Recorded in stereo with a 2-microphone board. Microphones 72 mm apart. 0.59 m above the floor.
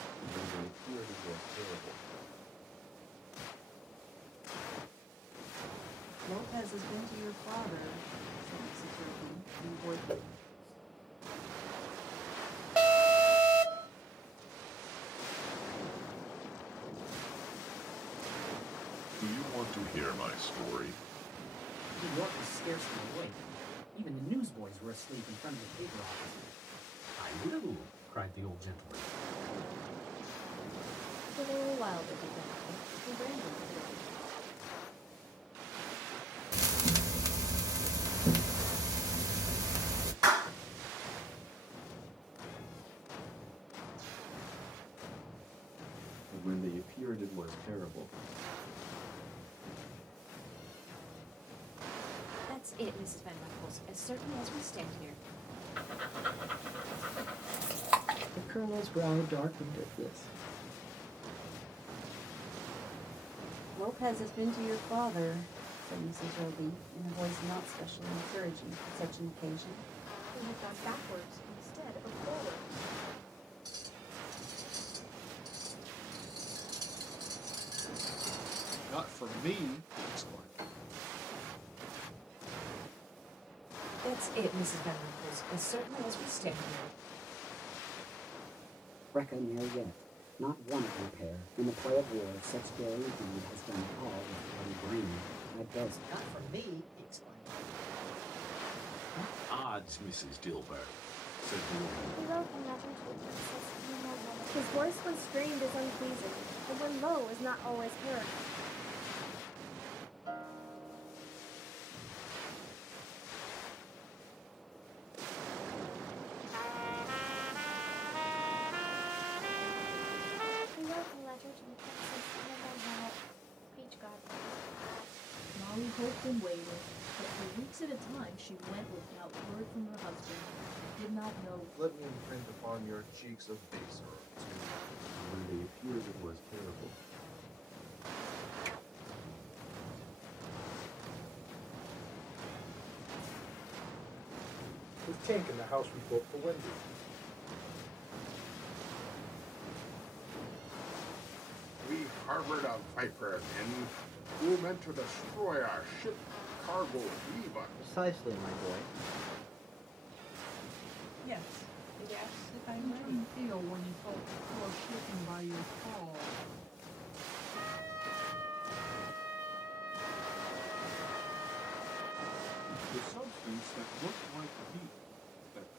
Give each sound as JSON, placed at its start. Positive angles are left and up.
{"t": 0.2, "sound": "a man speaking", "side_deg": -60, "distance_m": 1.6}
{"t": 6.2, "sound": "a woman speaking", "side_deg": -50, "distance_m": 1.6}
{"t": 10.1, "sound": "a whoosh", "side_deg": 20, "distance_m": 0.7}
{"t": 12.8, "sound": "an alarm", "side_deg": -15, "distance_m": 0.8}
{"t": 19.2, "sound": "a man speaking", "side_deg": 15, "distance_m": 0.8}
{"t": 22.0, "sound": "a man speaking", "side_deg": -50, "distance_m": 1.4}
{"t": 27.2, "sound": "a man speaking", "side_deg": -60, "distance_m": 2.0}
{"t": 31.4, "sound": "a woman speaking", "side_deg": -5, "distance_m": 0.8}
{"t": 36.5, "sound": "a thud", "side_deg": -60, "distance_m": 0.8}
{"t": 40.2, "sound": "a clap", "side_deg": -60, "distance_m": 2.0}
{"t": 46.3, "sound": "a man speaking", "side_deg": -20, "distance_m": 1.0}
{"t": 52.5, "sound": "a woman speaking", "side_deg": -10, "distance_m": 1.0}
{"t": 55.8, "sound": "breathing", "side_deg": -15, "distance_m": 1.0}
{"t": 58.4, "sound": "a woman speaking", "side_deg": 0, "distance_m": 0.7}
{"t": 63.8, "sound": "a woman speaking", "side_deg": -50, "distance_m": 1.4}
{"t": 70.3, "sound": "a woman speaking", "side_deg": -60, "distance_m": 1.2}
{"t": 73.7, "sound": "a clink", "side_deg": -75, "distance_m": 2.0}
{"t": 78.9, "sound": "a man speaking", "side_deg": 0, "distance_m": 0.6}
{"t": 80.6, "sound": "a piano", "side_deg": -45, "distance_m": 2.0}
{"t": 84.0, "sound": "a woman speaking", "side_deg": -30, "distance_m": 1.8}
{"t": 89.1, "sound": "a man speaking", "side_deg": -30, "distance_m": 1.2}
{"t": 96.1, "sound": "a man speaking", "side_deg": -45, "distance_m": 2.0}
{"t": 99.2, "sound": "a man speaking", "side_deg": 15, "distance_m": 0.7}
{"t": 102.2, "sound": "a woman speaking", "side_deg": -25, "distance_m": 0.8}
{"t": 104.5, "sound": "a woman speaking", "side_deg": -30, "distance_m": 0.6}
{"t": 110.2, "sound": "a guitar", "side_deg": -70, "distance_m": 2.0}
{"t": 116.5, "sound": "a trumpet", "side_deg": -20, "distance_m": 0.6}
{"t": 120.8, "sound": "a woman speaking", "side_deg": 15, "distance_m": 0.8}
{"t": 125.5, "sound": "a woman speaking", "side_deg": -5, "distance_m": 1.1}
{"t": 131.8, "sound": "a man speaking", "side_deg": -55, "distance_m": 1.7}
{"t": 135.2, "sound": "a man speaking", "side_deg": -15, "distance_m": 1.2}
{"t": 138.7, "sound": "a finger snap", "side_deg": -70, "distance_m": 1.9}
{"t": 145.1, "sound": "a man speaking", "side_deg": -35, "distance_m": 2.0}
{"t": 151.8, "sound": "a man speaking", "side_deg": 5, "distance_m": 1.2}
{"t": 157.8, "sound": "a man speaking", "side_deg": -15, "distance_m": 0.7}
{"t": 161.2, "sound": "a woman speaking", "side_deg": -60, "distance_m": 2.0}
{"t": 162.8, "sound": "a woman speaking", "side_deg": -5, "distance_m": 1.1}
{"t": 167.5, "sound": "a trumpet", "side_deg": -40, "distance_m": 0.9}
{"t": 172.9, "sound": "a man speaking", "side_deg": -15, "distance_m": 0.7}